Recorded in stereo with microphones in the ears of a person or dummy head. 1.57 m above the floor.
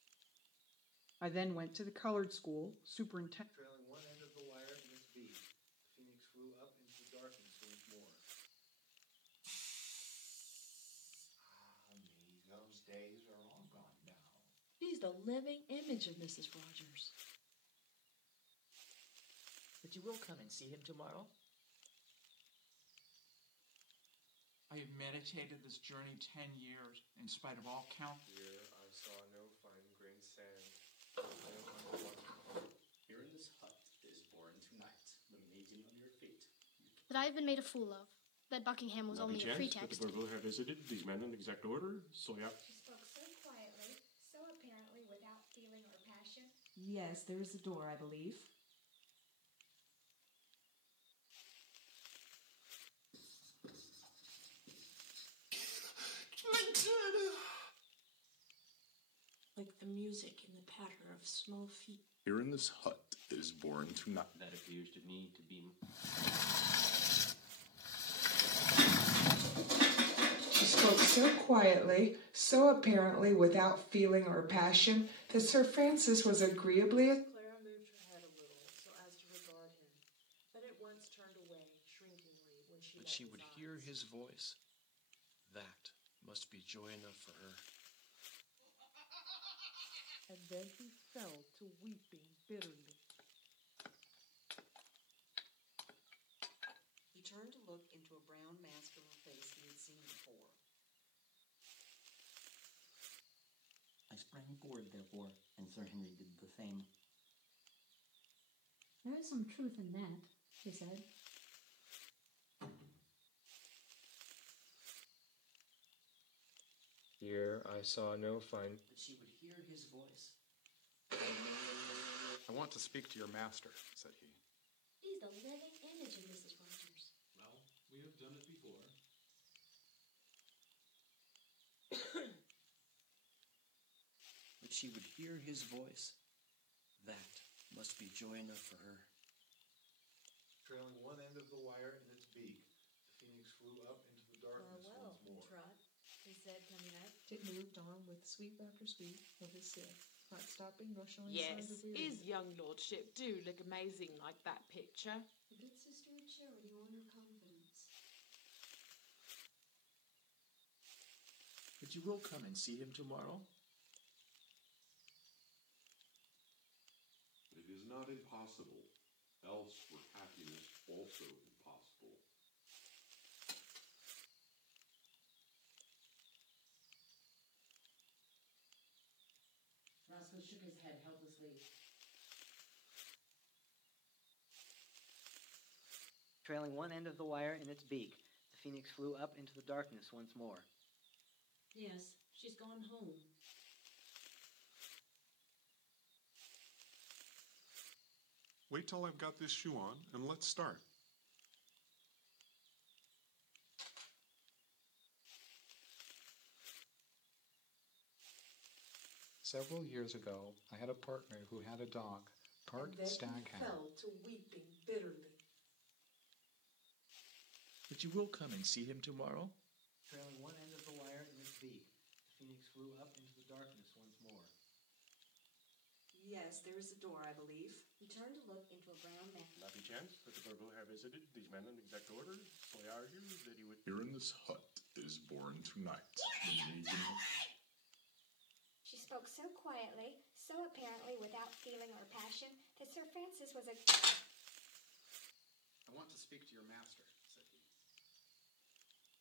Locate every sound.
1.2 s a woman speaking: centre (ahead or behind), 0.6 m
3.5 s a man speaking: 80° right, 6 m
9.4 s a hiss: 60° right (ahead or behind), 8.5 m
11.4 s a man speaking: 65° right (ahead or behind), 6 m
14.8 s a woman speaking: 55° left (ahead or behind), 0.8 m
19.8 s a man speaking: 15° right (ahead or behind), 1.1 m
24.7 s a woman speaking: 25° right (ahead or behind), 1.4 m
28.2 s a man speaking: 85° right, 7 m
31.2 s breathing: 75° right (ahead or behind), 3 m
33.1 s a man speaking: 75° right (ahead or behind), 10 m
37.1 s a woman speaking: 70° left (ahead or behind), 0.6 m
39.1 s a man speaking: 30° right (ahead or behind), 1.6 m
42.6 s a woman speaking: 55° right (ahead or behind), 2.5 m
46.8 s a woman speaking: 30° right (ahead or behind), 1.6 m
53.1 s writing: 65° right (ahead or behind), 4.5 m
55.5 s a sneeze: 75° right (ahead or behind), 1.7 m
59.6 s a woman speaking: 80° right, 2.5 m
62.3 s a man speaking: 65° left (ahead or behind), 0.6 m
64.3 s a man speaking: 25° right (ahead or behind), 1.4 m
65.8 s a sliding door: 20° left (ahead or behind), 0.8 m
68.7 s dishes clattering: 85° right, 7.5 m
70.5 s a woman speaking: 50° right (ahead or behind), 2.5 m
77.3 s a woman speaking: 75° right (ahead or behind), 4.5 m
83.0 s a man speaking: 5° left (ahead or behind), 0.7 m
88.6 s laughter: 60° right (ahead or behind), 6 m
90.3 s a woman speaking: centre (ahead or behind), 0.5 m
92.6 s chopping: 15° left (ahead or behind), 0.8 m
97.1 s a woman speaking: 35° right (ahead or behind), 2.5 m
104.1 s a man speaking: 10° right (ahead or behind), 1.5 m
109.0 s a woman speaking: 60° right (ahead or behind), 1.2 m
112.6 s a cupboard door: 85° right, 3 m
117.2 s a man speaking: 40° left (ahead or behind), 0.6 m
118.9 s a man speaking: 65° right (ahead or behind), 3.5 m
121.1 s a blender: 75° right (ahead or behind), 0.7 m
122.5 s a man speaking: 65° left (ahead or behind), 0.6 m
125.0 s a woman speaking: 55° right (ahead or behind), 3.5 m
127.3 s a man speaking: 55° right (ahead or behind), 5 m
131.9 s a cough: 15° left (ahead or behind), 0.7 m
134.6 s a man speaking: 50° right (ahead or behind), 1.0 m
140.7 s a man speaking: 65° right (ahead or behind), 5.5 m
144.6 s a woman speaking: 75° right (ahead or behind), 5 m
147.3 s a woman speaking: 30° right (ahead or behind), 1.7 m
151.3 s a woman speaking: 60° left (ahead or behind), 0.6 m
155.5 s a woman speaking: 60° right (ahead or behind), 3.5 m
161.8 s a man speaking: 70° right (ahead or behind), 1.7 m
167.5 s a man speaking: 85° right, 3 m
173.5 s crumpling: 50° right (ahead or behind), 3 m
180.1 s a woman speaking: 60° right (ahead or behind), 8 m
186.4 s a man speaking: 5° right (ahead or behind), 0.7 m
191.7 s a woman speaking: 55° right (ahead or behind), 5.5 m
198.7 s a man speaking: 75° right (ahead or behind), 0.6 m
203.8 s a camera shutter: 45° right (ahead or behind), 1.3 m
209.4 s a man speaking: centre (ahead or behind), 0.9 m
212.8 s a woman speaking: 75° right (ahead or behind), 7.5 m
217.9 s a man speaking: 60° right (ahead or behind), 0.5 m
220.1 s a man speaking: 40° right (ahead or behind), 4 m
226.1 s a woman speaking: 75° right (ahead or behind), 4 m
228.0 s a woman speaking: 60° right (ahead or behind), 2 m
229.6 s a man speaking: 15° right (ahead or behind), 1.5 m
233.9 s a man speaking: 80° right, 1.2 m
236.2 s a shout: 60° right (ahead or behind), 2 m
238.8 s a woman speaking: 35° right (ahead or behind), 1.8 m
243.9 s a camera shutter: 25° right (ahead or behind), 1.4 m
245.9 s a man speaking: 70° right (ahead or behind), 2.5 m